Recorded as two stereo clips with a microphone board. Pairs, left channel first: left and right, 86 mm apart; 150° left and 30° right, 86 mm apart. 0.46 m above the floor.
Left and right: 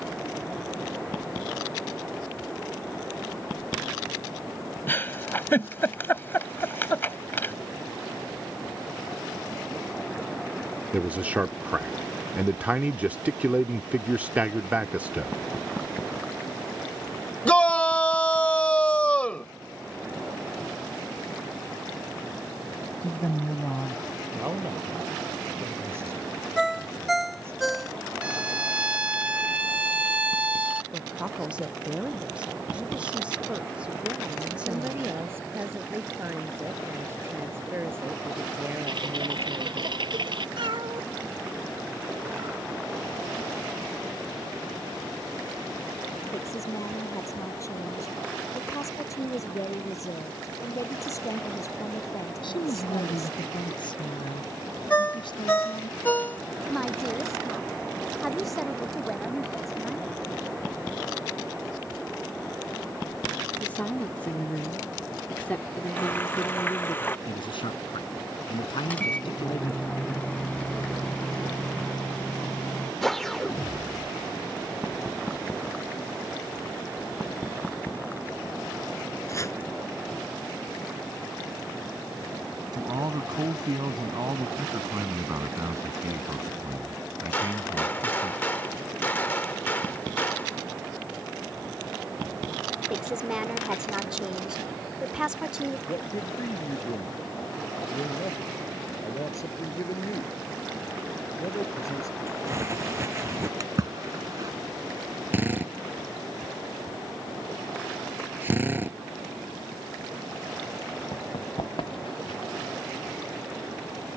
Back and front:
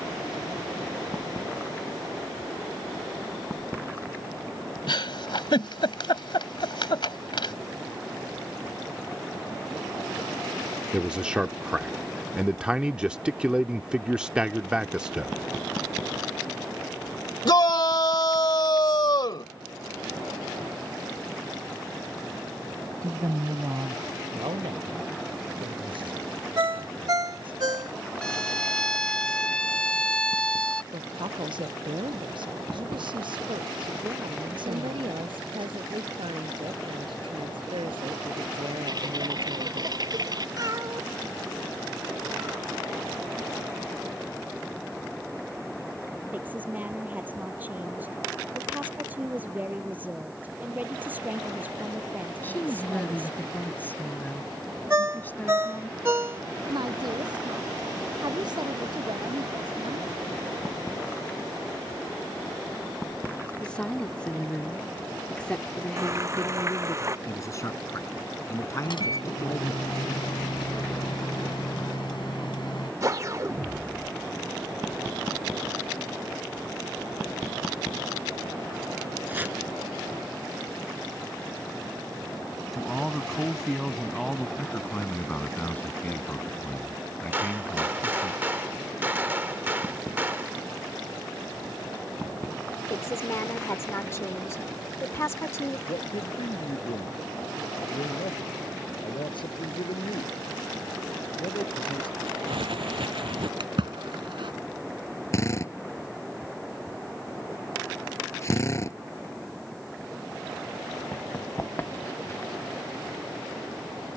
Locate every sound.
4.9 s a giggle: 155° left
10.9 s a man speaking: 85° right
17.4 s a shout: 165° left
23.0 s a woman speaking: 20° left
24.3 s a man speaking: 30° right
26.6 s a ringtone: straight ahead
28.2 s a violin: 145° right
30.9 s a woman speaking: 15° right
34.6 s a woman speaking: 30° right
38.9 s typing on a keyboard: 65° right
40.6 s a cat meowing: 75° right
46.3 s a woman speaking: 40° left
52.4 s a woman speaking: 85° left
54.9 s a ringtone: 25° left
56.7 s a woman speaking: straight ahead
63.6 s a woman speaking: 105° left
66.0 s frying: 25° left
67.3 s a man speaking: 100° left
68.8 s a microwave: 165° left
73.0 s a whoosh: 5° left
79.3 s chopping: 35° left
82.7 s a man speaking: 120° right
84.6 s a man speaking: 145° right
87.3 s a gunshot: 30° left
92.9 s a woman speaking: 165° right
95.9 s a man speaking: 140° left
102.3 s crumpling: 35° right
103.6 s a splash: 45° right
105.3 s a drill: 155° right
111.1 s running footsteps: 85° left; by 112.5 s 90° left